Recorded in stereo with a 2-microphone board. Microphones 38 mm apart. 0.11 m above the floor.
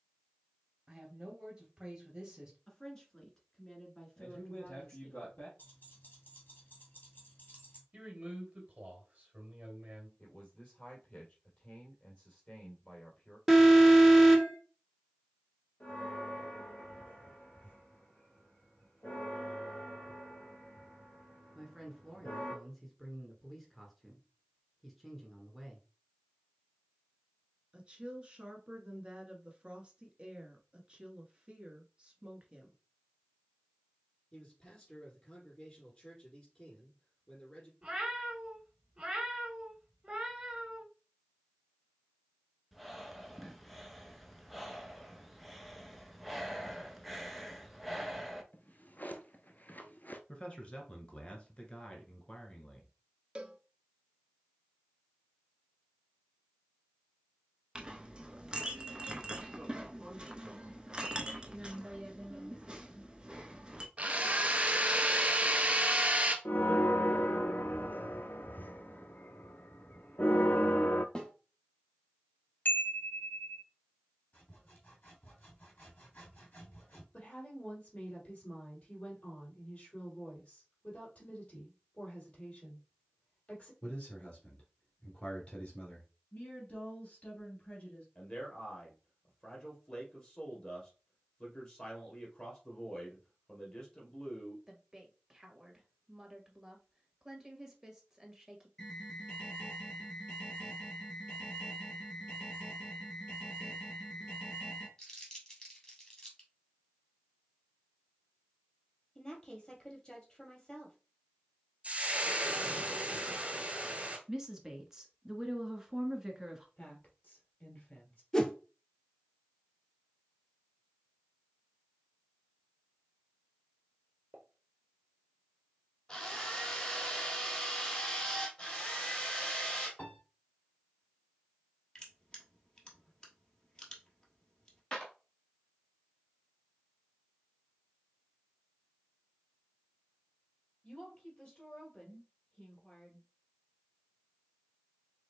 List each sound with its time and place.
0.9 s a woman speaking: 20° right (ahead or behind), 2.5 m
2.7 s a woman speaking: 10° left (ahead or behind), 1.5 m
4.2 s a man speaking: 45° left (ahead or behind), 2.5 m
5.6 s keys jangling: 50° left (ahead or behind), 2.0 m
7.9 s a man speaking: 40° right (ahead or behind), 2.5 m
10.2 s a man speaking: 35° left (ahead or behind), 3 m
13.5 s an alarm: 5° right (ahead or behind), 1.2 m
15.8 s a bell: 45° left (ahead or behind), 1.9 m
21.6 s a man speaking: 5° right (ahead or behind), 1.4 m
27.7 s a woman speaking: 30° right (ahead or behind), 1.2 m
34.3 s a man speaking: 25° left (ahead or behind), 3 m
37.8 s a cat meowing: 20° right (ahead or behind), 1.8 m
42.7 s breathing: 5° right (ahead or behind), 0.7 m
48.5 s a drawer: 50° left (ahead or behind), 0.6 m
50.3 s a man speaking: 30° left (ahead or behind), 1.4 m
53.4 s a cowbell: 25° right (ahead or behind), 0.8 m
57.8 s a clink: 30° right (ahead or behind), 0.8 m
64.0 s a drill: 40° right (ahead or behind), 0.9 m
66.5 s a bell: 60° left (ahead or behind), 0.5 m
71.2 s a snare drum: 25° left (ahead or behind), 1.3 m
72.7 s a chime: 60° left (ahead or behind), 0.7 m
74.3 s sawing: 50° left (ahead or behind), 3 m
77.1 s a woman speaking: 30° left (ahead or behind), 3 m
83.8 s a man speaking: 25° left (ahead or behind), 2 m
86.3 s a woman speaking: 40° left (ahead or behind), 3 m
88.2 s a man speaking: 25° left (ahead or behind), 2.5 m
94.7 s a woman speaking: 15° right (ahead or behind), 1.5 m
98.8 s an alarm: 20° left (ahead or behind), 2.5 m
105.0 s crumpling: 15° left (ahead or behind), 2 m
109.2 s a woman speaking: 20° left (ahead or behind), 2.5 m
111.8 s frying: 35° right (ahead or behind), 1.1 m
114.3 s a woman speaking: 20° right (ahead or behind), 1.1 m
116.8 s a woman speaking: 40° left (ahead or behind), 2.5 m
118.3 s a whoosh: 15° left (ahead or behind), 0.7 m
124.3 s a pop: 65° right (ahead or behind), 1.1 m
126.1 s a drill: 20° left (ahead or behind), 1.4 m
128.6 s a drill: 25° left (ahead or behind), 2.5 m
130.0 s a piano: 45° left (ahead or behind), 2.5 m
131.9 s crushing: 20° left (ahead or behind), 1.3 m
134.9 s a clap: 20° left (ahead or behind), 1.5 m
140.8 s a woman speaking: 30° left (ahead or behind), 3 m